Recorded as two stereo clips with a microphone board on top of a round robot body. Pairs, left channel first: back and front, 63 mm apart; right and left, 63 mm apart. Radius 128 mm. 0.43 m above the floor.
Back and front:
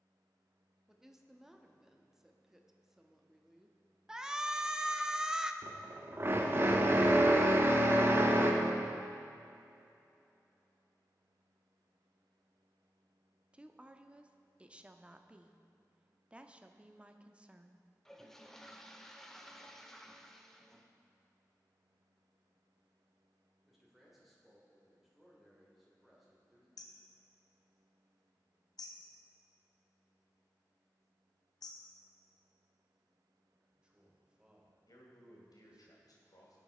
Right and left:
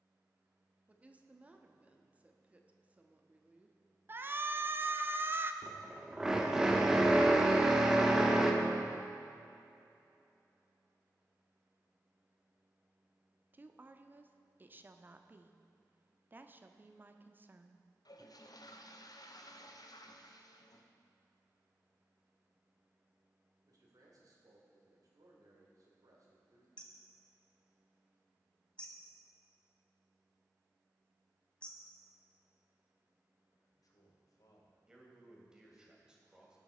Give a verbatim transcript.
"What is the matter, Ben?" said Pitt, somewhat relieved. Too arduous it shall not be. That shall be my concern. Mister Francis spoke with an extraordinary suppressed enthusiasm. Control the fog. Get rid of the deer traps, Croft.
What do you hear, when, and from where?
0.9 s a woman speaking: 70° left, 1.1 m
4.1 s a shout: 75° left, 0.9 m
5.6 s a drill: 15° left, 1.4 m
13.5 s a woman speaking: 60° left, 0.9 m
18.1 s a toilet flushing: 95° right, 0.9 m
23.6 s a man speaking: 85° left, 2.5 m
26.8 s hammering: 165° right, 0.9 m
33.5 s a man speaking: 75° right, 2 m
34.9 s a man speaking: 170° left, 2.5 m